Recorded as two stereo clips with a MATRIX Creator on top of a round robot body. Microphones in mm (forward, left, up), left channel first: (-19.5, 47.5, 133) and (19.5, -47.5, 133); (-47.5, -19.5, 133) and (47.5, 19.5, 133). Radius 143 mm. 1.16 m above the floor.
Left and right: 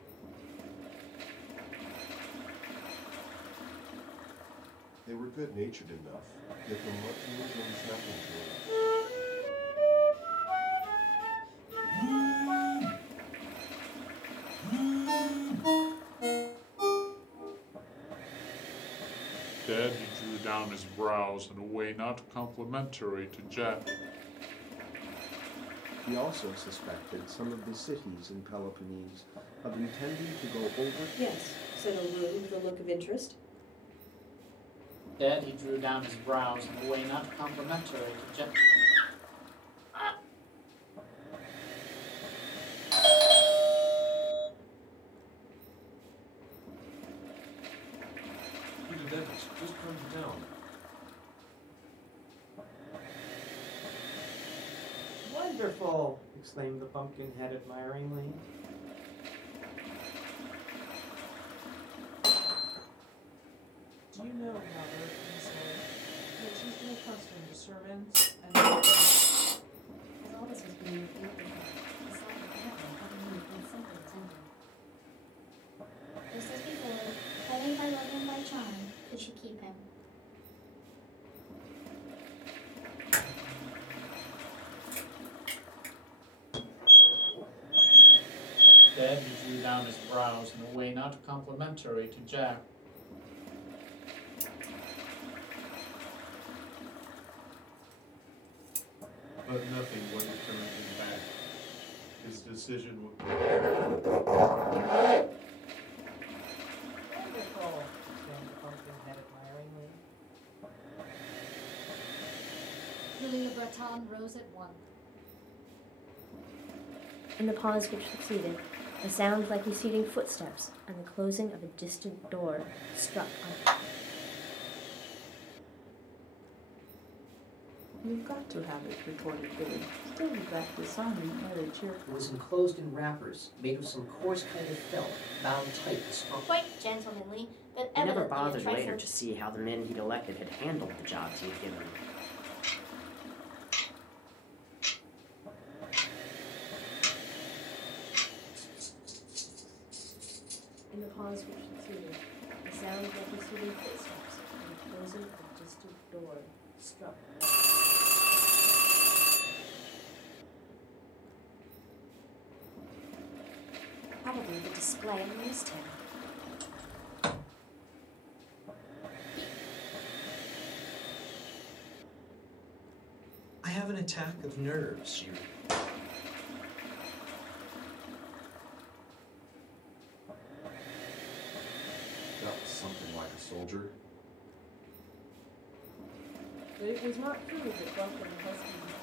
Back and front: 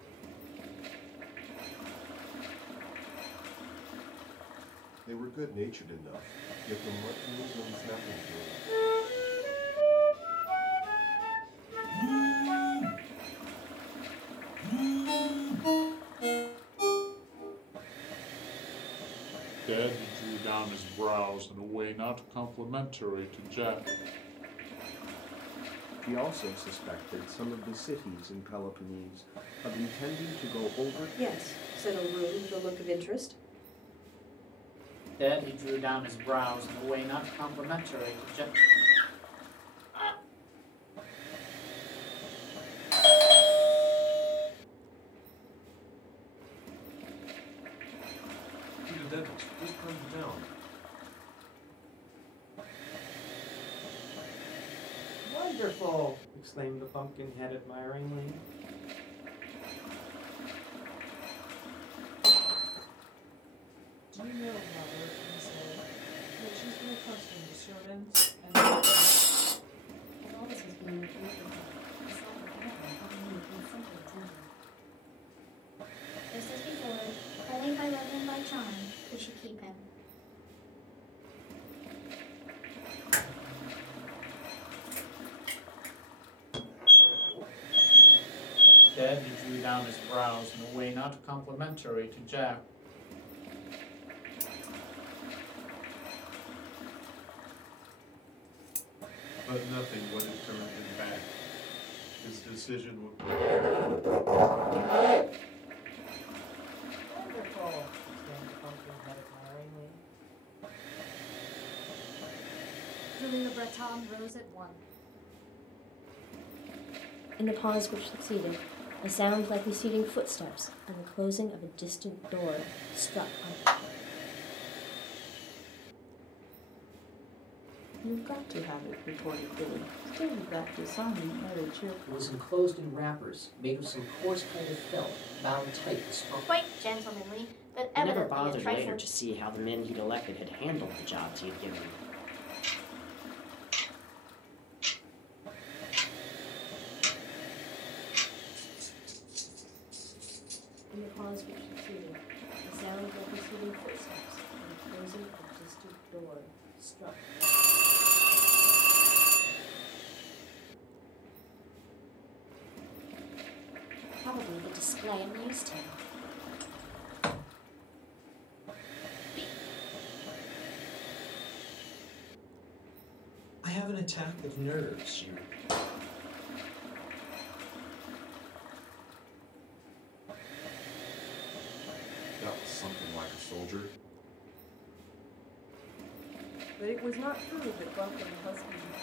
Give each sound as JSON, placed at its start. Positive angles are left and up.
{"t": 5.1, "sound": "a man speaking", "azimuth_deg": -10, "distance_m": 1.5}
{"t": 8.7, "sound": "a flute", "azimuth_deg": 155, "distance_m": 0.6}
{"t": 11.9, "sound": "a phone buzzing", "azimuth_deg": -155, "distance_m": 1.1}
{"t": 15.1, "sound": "a ringtone", "azimuth_deg": -125, "distance_m": 0.6}
{"t": 19.7, "sound": "a man speaking", "azimuth_deg": 20, "distance_m": 0.5}
{"t": 23.9, "sound": "a piano", "azimuth_deg": -50, "distance_m": 1.3}
{"t": 26.0, "sound": "a man speaking", "azimuth_deg": -100, "distance_m": 0.6}
{"t": 31.2, "sound": "a woman speaking", "azimuth_deg": 110, "distance_m": 0.5}
{"t": 35.2, "sound": "a man speaking", "azimuth_deg": -45, "distance_m": 1.3}
{"t": 38.5, "sound": "a scream", "azimuth_deg": -160, "distance_m": 1.0}
{"t": 42.9, "sound": "a doorbell", "azimuth_deg": -100, "distance_m": 0.8}
{"t": 48.9, "sound": "a man speaking", "azimuth_deg": -55, "distance_m": 1.7}
{"t": 55.2, "sound": "a man speaking", "azimuth_deg": -115, "distance_m": 0.7}
{"t": 62.2, "sound": "hammering", "azimuth_deg": 165, "distance_m": 0.7}
{"t": 64.1, "sound": "a woman speaking", "azimuth_deg": -5, "distance_m": 1.5}
{"t": 68.1, "sound": "a clunk", "azimuth_deg": -35, "distance_m": 1.4}
{"t": 70.2, "sound": "a woman speaking", "azimuth_deg": -160, "distance_m": 0.9}
{"t": 76.3, "sound": "a woman speaking", "azimuth_deg": -60, "distance_m": 1.6}
{"t": 83.1, "sound": "a crack", "azimuth_deg": -30, "distance_m": 1.0}
{"t": 86.5, "sound": "a fire alarm", "azimuth_deg": 115, "distance_m": 1.1}
{"t": 89.0, "sound": "a man speaking", "azimuth_deg": -90, "distance_m": 1.2}
{"t": 94.4, "sound": "scissors", "azimuth_deg": -60, "distance_m": 1.8}
{"t": 99.5, "sound": "a man speaking", "azimuth_deg": -70, "distance_m": 1.2}
{"t": 103.2, "sound": "a zipper", "azimuth_deg": -10, "distance_m": 1.4}
{"t": 107.0, "sound": "a man speaking", "azimuth_deg": -95, "distance_m": 1.0}
{"t": 113.2, "sound": "a woman speaking", "azimuth_deg": -45, "distance_m": 0.7}
{"t": 117.4, "sound": "a woman speaking", "azimuth_deg": -140, "distance_m": 0.6}
{"t": 123.7, "sound": "a clap", "azimuth_deg": -90, "distance_m": 1.0}
{"t": 128.0, "sound": "a woman speaking", "azimuth_deg": -115, "distance_m": 0.7}
{"t": 132.1, "sound": "a man speaking", "azimuth_deg": 0, "distance_m": 1.3}
{"t": 136.5, "sound": "a woman speaking", "azimuth_deg": 125, "distance_m": 0.9}
{"t": 138.0, "sound": "a man speaking", "azimuth_deg": 180, "distance_m": 0.6}
{"t": 142.6, "sound": "ticking", "azimuth_deg": 45, "distance_m": 0.6}
{"t": 148.6, "sound": "a dropped coin", "azimuth_deg": -5, "distance_m": 1.6}
{"t": 150.9, "sound": "a woman speaking", "azimuth_deg": -5, "distance_m": 1.0}
{"t": 157.4, "sound": "a phone ringing", "azimuth_deg": 0, "distance_m": 0.7}
{"t": 164.2, "sound": "a woman speaking", "azimuth_deg": -5, "distance_m": 0.6}
{"t": 166.2, "sound": "a sliding door", "azimuth_deg": -85, "distance_m": 0.8}
{"t": 169.4, "sound": "whispering", "azimuth_deg": 125, "distance_m": 0.7}
{"t": 173.6, "sound": "a man speaking", "azimuth_deg": -155, "distance_m": 1.2}
{"t": 175.7, "sound": "a gunshot", "azimuth_deg": -150, "distance_m": 0.8}
{"t": 182.4, "sound": "a man speaking", "azimuth_deg": -45, "distance_m": 0.9}
{"t": 186.8, "sound": "a woman speaking", "azimuth_deg": -95, "distance_m": 0.8}